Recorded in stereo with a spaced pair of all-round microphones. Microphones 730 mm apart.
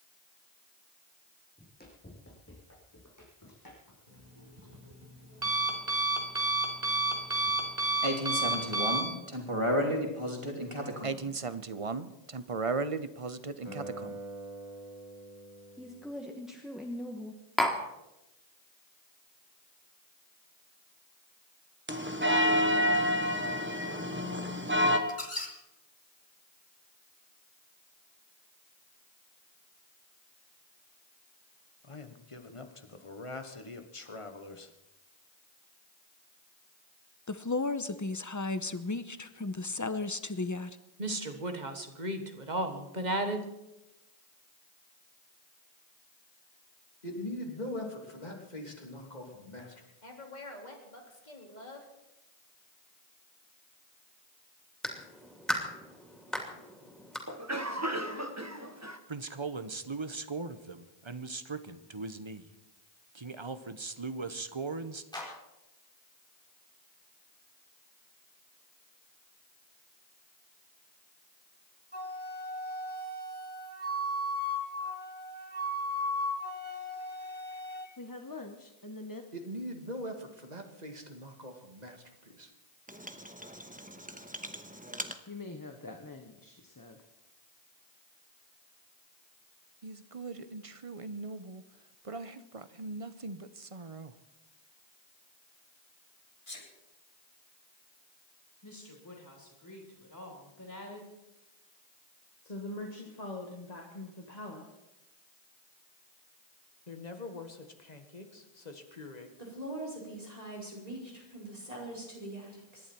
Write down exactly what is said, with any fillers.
eighteen seventy-one, temporarily deposited in catacomb. eighteen seventy-one, temporarily deposited in catacomb. He is good and true and noble. I am given up to the voracity of travelers. The floors of these hives reached from the cellars to the yacht. Mister Woodhouse agreed to it all, but added, "It needed no effort for that face to knock off a master." Ever wear a wet buckskin glove? Prince Colin slew a score of them, and was stricken to his knee. King Alfred slew a score and... We had lunch, and the myth... It needed no effort for that face to knock off a masterpiece. You may have that many, she said. He is good and true and noble, but I have brought him nothing but sorrow. Mister Woodhouse agreed to it all, but added... So the merchant followed him back into the palace. There never were such pancakes, such puree. The floors of these hives reached from the cellars to the attics.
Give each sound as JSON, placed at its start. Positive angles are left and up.
{"t": 1.6, "sound": "running footsteps", "side_deg": 10, "distance_m": 4.5}
{"t": 4.1, "sound": "an alarm clock", "side_deg": -70, "distance_m": 3.0}
{"t": 8.0, "sound": "a man speaking", "side_deg": -45, "distance_m": 3.0}
{"t": 11.0, "sound": "a man speaking", "side_deg": -50, "distance_m": 0.8}
{"t": 13.7, "sound": "a guitar", "side_deg": 65, "distance_m": 2.5}
{"t": 15.8, "sound": "a woman speaking", "side_deg": 0, "distance_m": 1.4}
{"t": 17.6, "sound": "tapping", "side_deg": 0, "distance_m": 1.8}
{"t": 21.9, "sound": "a bell", "side_deg": -15, "distance_m": 1.4}
{"t": 25.1, "sound": "a squeak", "side_deg": 45, "distance_m": 2.0}
{"t": 31.8, "sound": "a man speaking", "side_deg": 45, "distance_m": 1.5}
{"t": 37.3, "sound": "a woman speaking", "side_deg": 25, "distance_m": 0.8}
{"t": 41.0, "sound": "a woman speaking", "side_deg": -85, "distance_m": 1.7}
{"t": 47.0, "sound": "a man speaking", "side_deg": 85, "distance_m": 3.5}
{"t": 50.0, "sound": "a woman speaking", "side_deg": 85, "distance_m": 3.5}
{"t": 54.8, "sound": "a clap", "side_deg": 0, "distance_m": 2.5}
{"t": 57.3, "sound": "a cough", "side_deg": -20, "distance_m": 1.4}
{"t": 59.1, "sound": "a man speaking", "side_deg": -40, "distance_m": 0.9}
{"t": 65.1, "sound": "a clap", "side_deg": 5, "distance_m": 5.0}
{"t": 71.9, "sound": "a flute", "side_deg": 15, "distance_m": 2.5}
{"t": 78.0, "sound": "a woman speaking", "side_deg": 30, "distance_m": 1.1}
{"t": 79.3, "sound": "a man speaking", "side_deg": -75, "distance_m": 2.0}
{"t": 82.9, "sound": "writing", "side_deg": -10, "distance_m": 0.9}
{"t": 85.3, "sound": "a woman speaking", "side_deg": 30, "distance_m": 1.2}
{"t": 89.8, "sound": "a woman speaking", "side_deg": -50, "distance_m": 0.9}
{"t": 96.5, "sound": "a sneeze", "side_deg": 50, "distance_m": 4.0}
{"t": 98.6, "sound": "a woman speaking", "side_deg": 30, "distance_m": 3.0}
{"t": 102.5, "sound": "a woman speaking", "side_deg": 65, "distance_m": 2.0}
{"t": 106.9, "sound": "a woman speaking", "side_deg": 70, "distance_m": 2.0}
{"t": 109.4, "sound": "a woman speaking", "side_deg": -65, "distance_m": 5.0}